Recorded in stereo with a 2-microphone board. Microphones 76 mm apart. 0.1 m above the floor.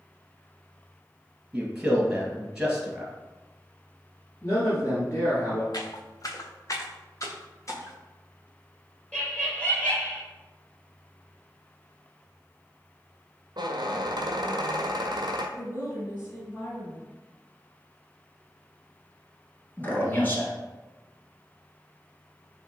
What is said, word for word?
You kill them just about. None of them dare, however. The wilderness environment. Broniose.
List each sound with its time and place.
1.5 s a man speaking: 10° right (ahead or behind), 1.6 m
4.4 s a man speaking: 40° left (ahead or behind), 1.8 m
5.7 s footsteps: 55° left (ahead or behind), 0.6 m; by 8.0 s 45° left (ahead or behind), 2.0 m
9.1 s laughter: 15° left (ahead or behind), 2 m
13.6 s a squeak: 75° right (ahead or behind), 0.8 m
15.6 s a woman speaking: 25° left (ahead or behind), 1.8 m
19.8 s a man speaking: 25° left (ahead or behind), 1.3 m